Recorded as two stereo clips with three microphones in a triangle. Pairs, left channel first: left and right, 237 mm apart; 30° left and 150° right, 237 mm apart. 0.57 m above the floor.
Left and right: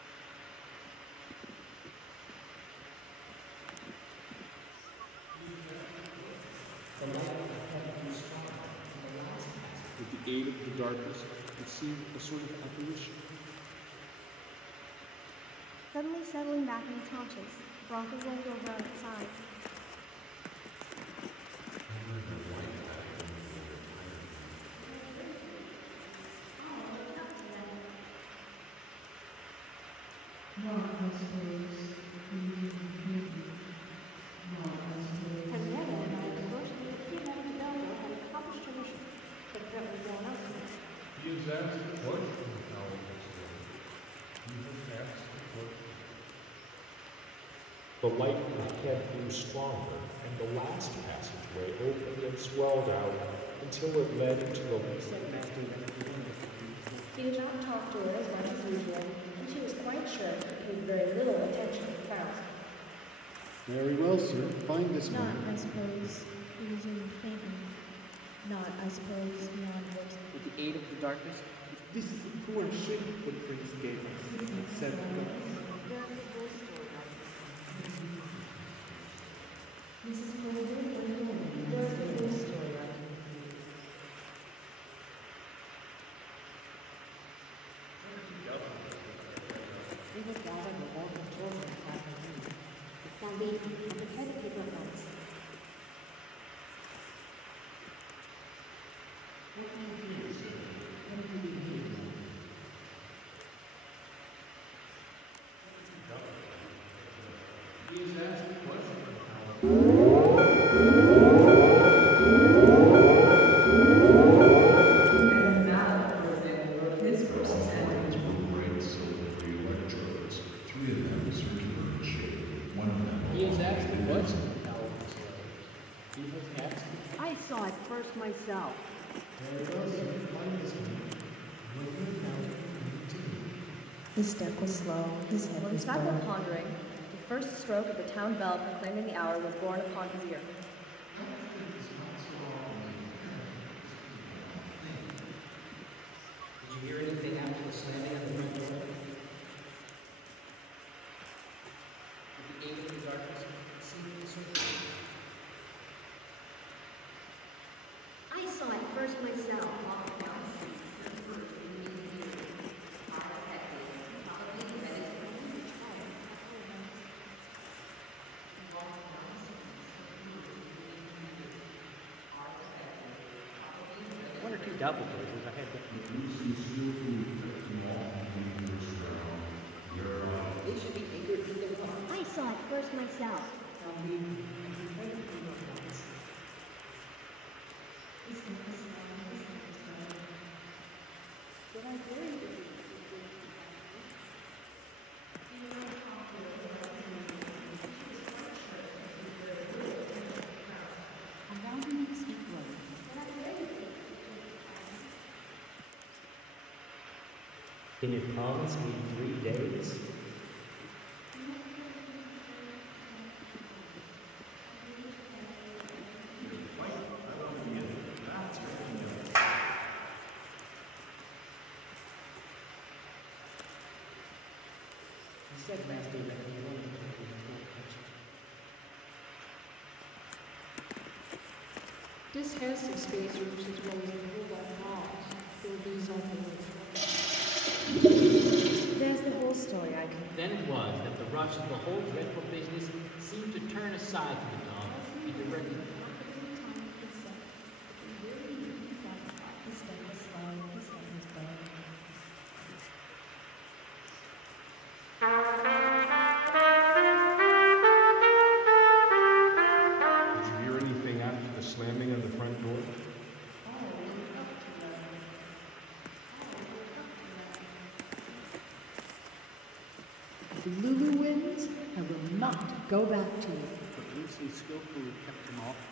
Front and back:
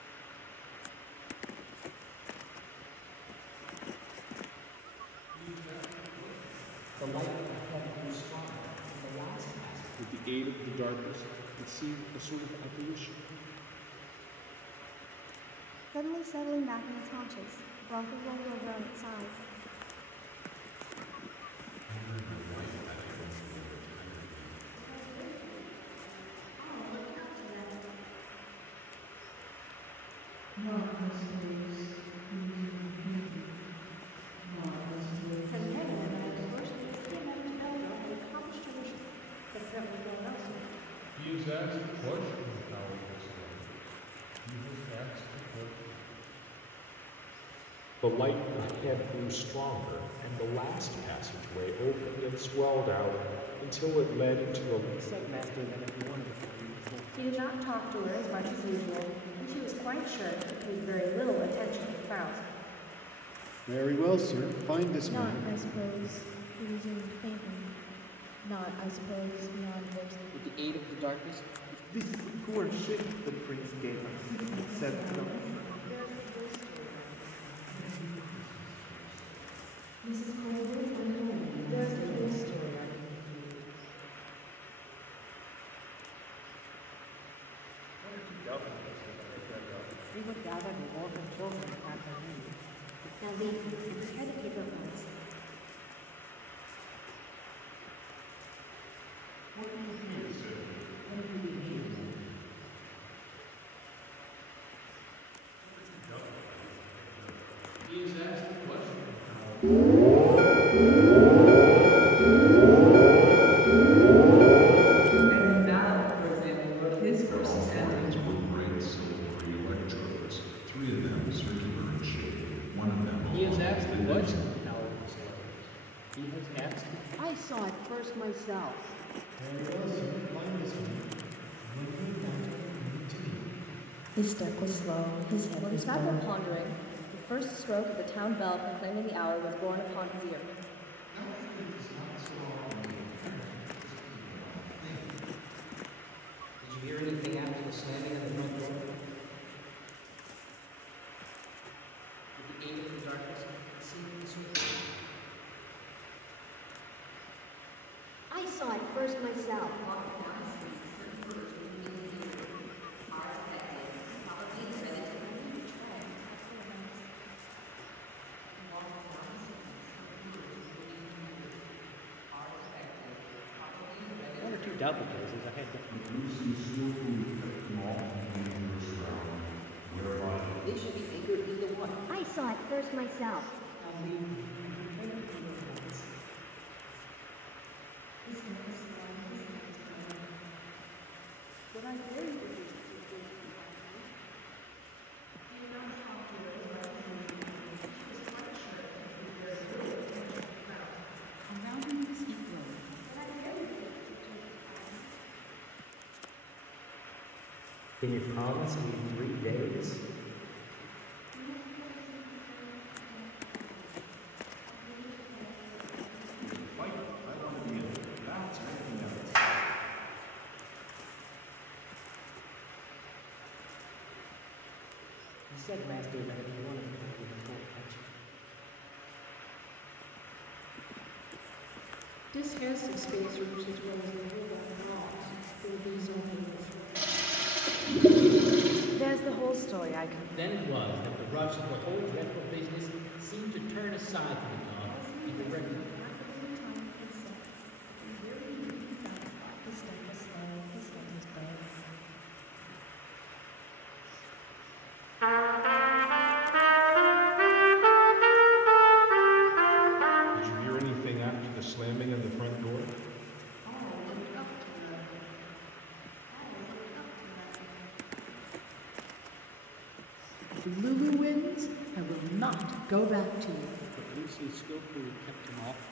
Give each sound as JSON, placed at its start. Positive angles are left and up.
{"t": 5.3, "sound": "a man speaking", "azimuth_deg": -115, "distance_m": 3.5}
{"t": 7.0, "sound": "a man speaking", "azimuth_deg": -95, "distance_m": 2.0}
{"t": 10.0, "sound": "a man speaking", "azimuth_deg": -135, "distance_m": 0.7}
{"t": 15.9, "sound": "a woman speaking", "azimuth_deg": 170, "distance_m": 0.6}
{"t": 21.9, "sound": "a man speaking", "azimuth_deg": -165, "distance_m": 2.0}
{"t": 24.8, "sound": "a woman speaking", "azimuth_deg": -130, "distance_m": 5.0}
{"t": 26.6, "sound": "a woman speaking", "azimuth_deg": -125, "distance_m": 4.0}
{"t": 30.6, "sound": "a woman speaking", "azimuth_deg": 160, "distance_m": 4.0}
{"t": 35.5, "sound": "a woman speaking", "azimuth_deg": -170, "distance_m": 1.5}
{"t": 41.2, "sound": "a man speaking", "azimuth_deg": 170, "distance_m": 2.0}
{"t": 48.0, "sound": "a man speaking", "azimuth_deg": -35, "distance_m": 1.4}
{"t": 54.9, "sound": "a man speaking", "azimuth_deg": -75, "distance_m": 1.1}
{"t": 57.2, "sound": "a woman speaking", "azimuth_deg": -45, "distance_m": 1.4}
{"t": 63.7, "sound": "a man speaking", "azimuth_deg": -55, "distance_m": 0.8}
{"t": 65.1, "sound": "a woman speaking", "azimuth_deg": 105, "distance_m": 0.8}
{"t": 70.3, "sound": "a man speaking", "azimuth_deg": -160, "distance_m": 0.6}
{"t": 71.9, "sound": "a man speaking", "azimuth_deg": -50, "distance_m": 1.1}
{"t": 74.3, "sound": "a woman speaking", "azimuth_deg": 165, "distance_m": 4.0}
{"t": 75.8, "sound": "a woman speaking", "azimuth_deg": -175, "distance_m": 1.7}
{"t": 77.4, "sound": "a man speaking", "azimuth_deg": -150, "distance_m": 3.5}
{"t": 80.0, "sound": "a woman speaking", "azimuth_deg": -135, "distance_m": 3.0}
{"t": 81.7, "sound": "a woman speaking", "azimuth_deg": -20, "distance_m": 1.8}
{"t": 88.0, "sound": "a man speaking", "azimuth_deg": -80, "distance_m": 2.0}
{"t": 90.1, "sound": "a man speaking", "azimuth_deg": -50, "distance_m": 1.0}
{"t": 93.2, "sound": "a woman speaking", "azimuth_deg": -155, "distance_m": 1.8}
{"t": 99.5, "sound": "a man speaking", "azimuth_deg": -115, "distance_m": 3.0}
{"t": 101.0, "sound": "a man speaking", "azimuth_deg": -105, "distance_m": 1.6}
{"t": 105.6, "sound": "a man speaking", "azimuth_deg": -165, "distance_m": 3.0}
{"t": 107.9, "sound": "a man speaking", "azimuth_deg": -170, "distance_m": 4.5}
{"t": 109.6, "sound": "an alarm", "azimuth_deg": -160, "distance_m": 2.0}
{"t": 115.3, "sound": "a woman speaking", "azimuth_deg": -115, "distance_m": 4.0}
{"t": 117.3, "sound": "a man speaking", "azimuth_deg": -140, "distance_m": 3.0}
{"t": 123.3, "sound": "a man speaking", "azimuth_deg": -50, "distance_m": 1.3}
{"t": 127.2, "sound": "a woman speaking", "azimuth_deg": 165, "distance_m": 0.6}
{"t": 129.4, "sound": "a man speaking", "azimuth_deg": 160, "distance_m": 2.0}
{"t": 134.2, "sound": "a woman speaking", "azimuth_deg": 45, "distance_m": 0.8}
{"t": 135.6, "sound": "a woman speaking", "azimuth_deg": 15, "distance_m": 0.7}
{"t": 141.1, "sound": "a man speaking", "azimuth_deg": -105, "distance_m": 5.5}
{"t": 146.6, "sound": "a man speaking", "azimuth_deg": -110, "distance_m": 1.8}
{"t": 152.4, "sound": "a man speaking", "azimuth_deg": -135, "distance_m": 2.5}
{"t": 154.6, "sound": "a snare drum", "azimuth_deg": -100, "distance_m": 4.5}
{"t": 158.3, "sound": "a woman speaking", "azimuth_deg": -80, "distance_m": 1.7}
{"t": 159.7, "sound": "a woman speaking", "azimuth_deg": -140, "distance_m": 4.0}
{"t": 165.2, "sound": "a woman speaking", "azimuth_deg": -145, "distance_m": 1.7}
{"t": 168.5, "sound": "a woman speaking", "azimuth_deg": -105, "distance_m": 5.0}
{"t": 174.4, "sound": "a man speaking", "azimuth_deg": -10, "distance_m": 0.7}
{"t": 175.9, "sound": "a man speaking", "azimuth_deg": -75, "distance_m": 3.0}
{"t": 180.7, "sound": "a man speaking", "azimuth_deg": -45, "distance_m": 1.6}
{"t": 182.1, "sound": "a woman speaking", "azimuth_deg": -80, "distance_m": 0.6}
{"t": 183.8, "sound": "a woman speaking", "azimuth_deg": 180, "distance_m": 3.0}
{"t": 188.2, "sound": "a woman speaking", "azimuth_deg": 180, "distance_m": 5.0}
{"t": 191.7, "sound": "a woman speaking", "azimuth_deg": -45, "distance_m": 1.1}
{"t": 195.5, "sound": "a woman speaking", "azimuth_deg": -130, "distance_m": 4.5}
{"t": 201.5, "sound": "a woman speaking", "azimuth_deg": -145, "distance_m": 1.1}
{"t": 203.1, "sound": "a woman speaking", "azimuth_deg": 165, "distance_m": 3.5}
{"t": 208.0, "sound": "a man speaking", "azimuth_deg": -45, "distance_m": 1.9}
{"t": 211.3, "sound": "a woman speaking", "azimuth_deg": -135, "distance_m": 4.5}
{"t": 216.4, "sound": "a man speaking", "azimuth_deg": -110, "distance_m": 3.0}
{"t": 219.3, "sound": "a clap", "azimuth_deg": -170, "distance_m": 2.5}
{"t": 225.5, "sound": "a man speaking", "azimuth_deg": -70, "distance_m": 1.4}
{"t": 232.3, "sound": "a woman speaking", "azimuth_deg": 0, "distance_m": 1.5}
{"t": 236.9, "sound": "a toilet flushing", "azimuth_deg": -75, "distance_m": 1.3}
{"t": 239.0, "sound": "a woman speaking", "azimuth_deg": 110, "distance_m": 0.7}
{"t": 240.4, "sound": "a man speaking", "azimuth_deg": -175, "distance_m": 1.9}
{"t": 244.8, "sound": "a woman speaking", "azimuth_deg": -145, "distance_m": 1.9}
{"t": 249.7, "sound": "a woman speaking", "azimuth_deg": 15, "distance_m": 1.0}
{"t": 255.2, "sound": "a trumpet", "azimuth_deg": -135, "distance_m": 1.0}
{"t": 260.3, "sound": "a man speaking", "azimuth_deg": 160, "distance_m": 1.3}
{"t": 263.6, "sound": "a woman speaking", "azimuth_deg": -140, "distance_m": 3.0}
{"t": 266.3, "sound": "a woman speaking", "azimuth_deg": -130, "distance_m": 3.5}
{"t": 270.5, "sound": "a woman speaking", "azimuth_deg": -140, "distance_m": 0.9}
{"t": 273.9, "sound": "a man speaking", "azimuth_deg": 160, "distance_m": 0.7}